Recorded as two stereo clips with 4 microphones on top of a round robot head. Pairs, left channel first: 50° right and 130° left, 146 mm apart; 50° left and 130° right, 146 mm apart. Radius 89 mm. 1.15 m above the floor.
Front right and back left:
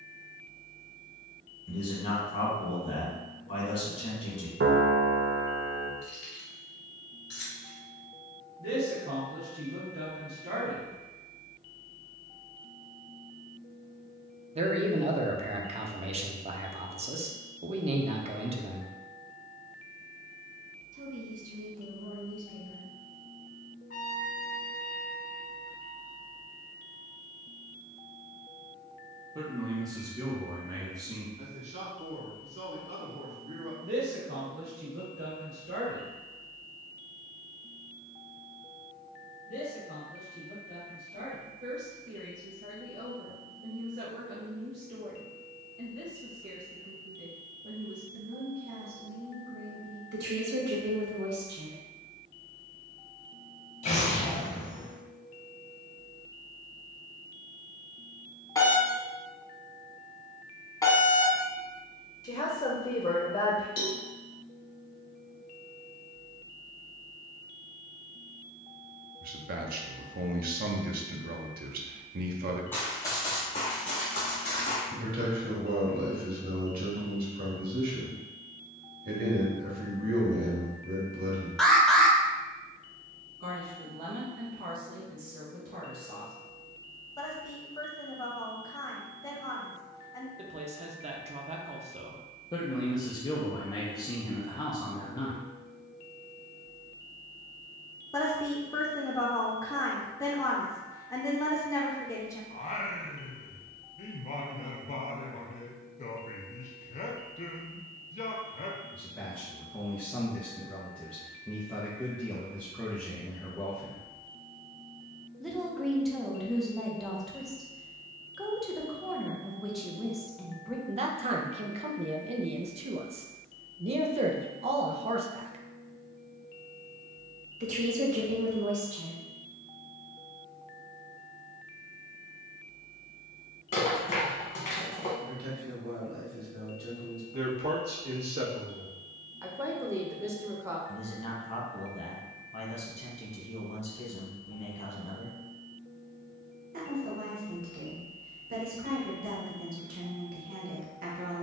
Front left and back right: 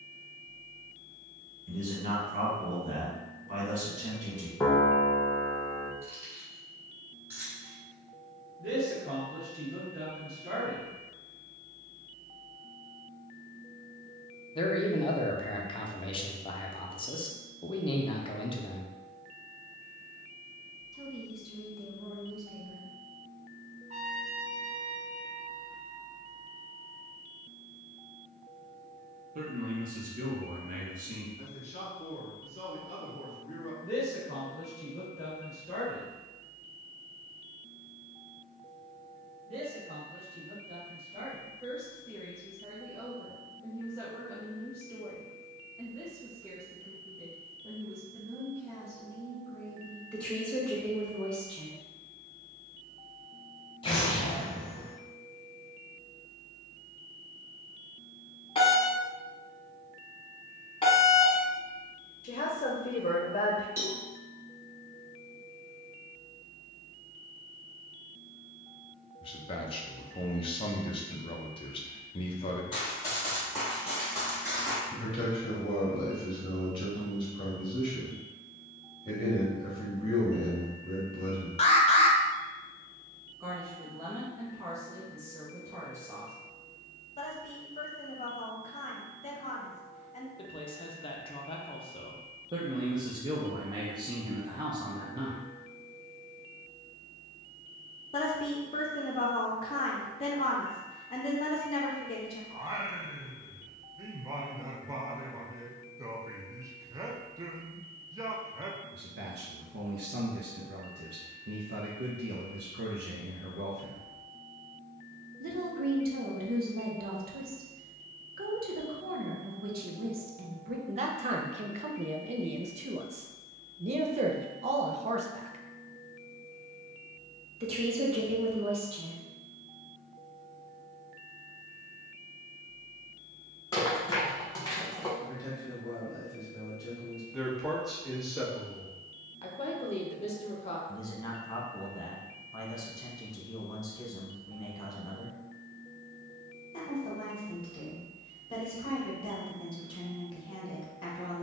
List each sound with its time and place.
1.7 s a man speaking: 100° right, 1.9 m
4.6 s a piano: 125° left, 0.5 m
6.0 s keys jangling: 55° right, 1.4 m
8.6 s a man speaking: 145° left, 1.7 m
14.6 s a man speaking: 95° left, 0.7 m
20.9 s a woman speaking: 140° left, 1.0 m
23.9 s a trumpet: 85° right, 0.5 m
29.4 s a man speaking: 160° right, 0.8 m
31.4 s a man speaking: 95° left, 1.7 m
33.8 s a man speaking: 115° left, 1.7 m
39.5 s a man speaking: 80° right, 1.7 m
41.5 s a woman speaking: 155° left, 0.9 m
48.1 s a woman speaking: 125° left, 1.1 m
50.1 s a woman speaking: 130° left, 1.2 m
53.8 s an explosion: 10° right, 0.9 m
58.5 s a doorbell: 10° left, 1.1 m
62.2 s a woman speaking: 5° left, 0.7 m
63.8 s a cowbell: 65° right, 0.7 m
69.2 s a man speaking: 105° left, 0.6 m
72.7 s running footsteps: 20° left, 1.3 m; by 74.8 s 75° right, 1.7 m
74.9 s a man speaking: 105° left, 1.6 m
81.6 s an alarm: 40° left, 0.8 m
83.4 s a woman speaking: 155° left, 0.9 m
87.2 s a woman speaking: 15° left, 0.8 m
90.4 s a woman speaking: 95° left, 0.7 m
92.5 s a man speaking: 90° right, 0.7 m
98.1 s a woman speaking: 15° left, 0.6 m
102.5 s singing: 70° right, 0.6 m
108.9 s a man speaking: 130° right, 0.6 m
115.4 s a woman speaking: 140° right, 0.8 m
120.9 s a man speaking: straight behind, 0.5 m
127.6 s a woman speaking: 175° left, 0.9 m
133.7 s a rattle: 15° right, 1.1 m
135.2 s a man speaking: 115° left, 1.4 m
137.3 s a man speaking: 140° left, 1.4 m
139.4 s a woman speaking: 65° left, 0.8 m
140.9 s a man speaking: 15° right, 1.1 m
146.7 s a woman speaking: 105° left, 1.3 m